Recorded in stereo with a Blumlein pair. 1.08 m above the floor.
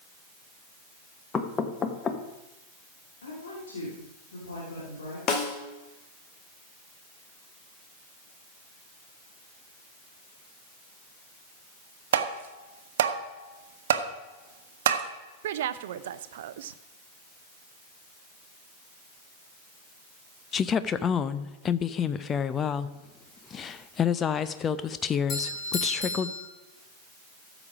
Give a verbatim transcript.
I'd like to, replied Button-Bright. Bridge afterwards, I suppose. She kept her own and became it very well. Etta's eyes filled with tears, which trickled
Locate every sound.
1.3 s knocking: 20° left, 1.1 m
3.2 s a woman speaking: 70° left, 3 m
5.3 s a snare drum: 35° left, 2.5 m
12.1 s tapping: 60° right, 1.1 m
15.4 s a woman speaking: 60° right, 0.6 m
20.5 s a woman speaking: 25° left, 0.7 m
25.3 s a doorbell: 30° left, 2 m